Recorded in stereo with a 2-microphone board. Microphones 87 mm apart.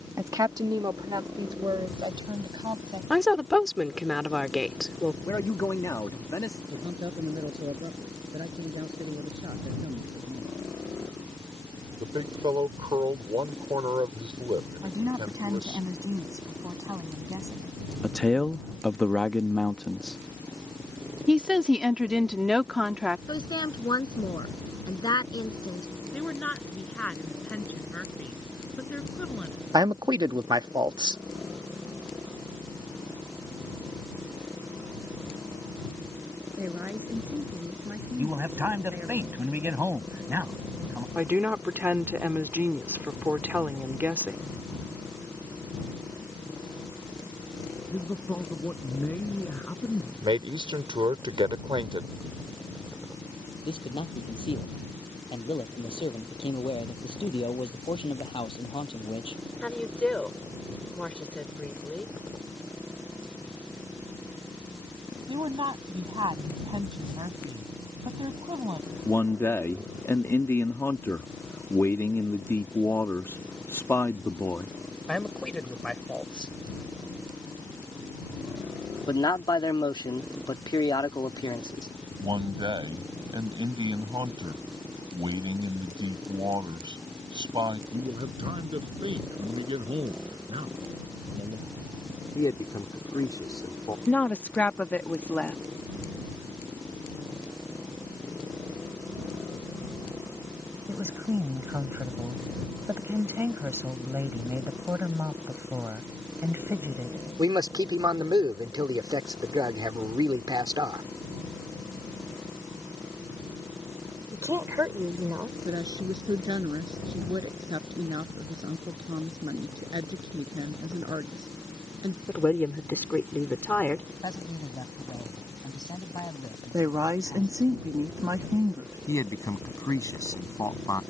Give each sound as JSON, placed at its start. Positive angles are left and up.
{"t": 0.2, "sound": "a woman speaking", "side_deg": -35}
{"t": 3.1, "sound": "a woman speaking", "side_deg": 5}
{"t": 5.2, "sound": "a man speaking", "side_deg": 40}
{"t": 6.7, "sound": "a man speaking", "side_deg": -60}
{"t": 12.0, "sound": "a man speaking", "side_deg": -70}
{"t": 14.8, "sound": "a woman speaking", "side_deg": -40}
{"t": 18.0, "sound": "a man speaking", "side_deg": 10}
{"t": 21.3, "sound": "a woman speaking", "side_deg": -10}
{"t": 23.3, "sound": "a woman speaking", "side_deg": 60}
{"t": 26.1, "sound": "a woman speaking", "side_deg": 15}
{"t": 29.7, "sound": "a man speaking", "side_deg": -55}
{"t": 36.6, "sound": "a woman speaking", "side_deg": -25}
{"t": 38.2, "sound": "a man speaking", "side_deg": -25}
{"t": 41.1, "sound": "a woman speaking", "side_deg": -20}
{"t": 47.9, "sound": "a man speaking", "side_deg": 25}
{"t": 50.2, "sound": "a man speaking", "side_deg": -70}
{"t": 53.6, "sound": "a man speaking", "side_deg": 85}
{"t": 59.6, "sound": "a woman speaking", "side_deg": 15}
{"t": 65.3, "sound": "a woman speaking", "side_deg": -70}
{"t": 69.0, "sound": "a man speaking", "side_deg": 25}
{"t": 75.1, "sound": "a man speaking", "side_deg": 10}
{"t": 79.1, "sound": "a man speaking", "side_deg": 55}
{"t": 82.2, "sound": "a man speaking", "side_deg": -65}
{"t": 87.9, "sound": "a man speaking", "side_deg": -85}
{"t": 92.3, "sound": "a man speaking", "side_deg": 50}
{"t": 94.1, "sound": "a woman speaking", "side_deg": 15}
{"t": 100.9, "sound": "a woman speaking", "side_deg": -30}
{"t": 107.4, "sound": "a man speaking", "side_deg": -55}
{"t": 114.3, "sound": "a woman speaking", "side_deg": -35}
{"t": 115.7, "sound": "a woman speaking", "side_deg": -60}
{"t": 122.3, "sound": "a woman speaking", "side_deg": 20}
{"t": 124.2, "sound": "a man speaking", "side_deg": 55}
{"t": 126.7, "sound": "a woman speaking", "side_deg": -40}
{"t": 129.1, "sound": "a man speaking", "side_deg": 40}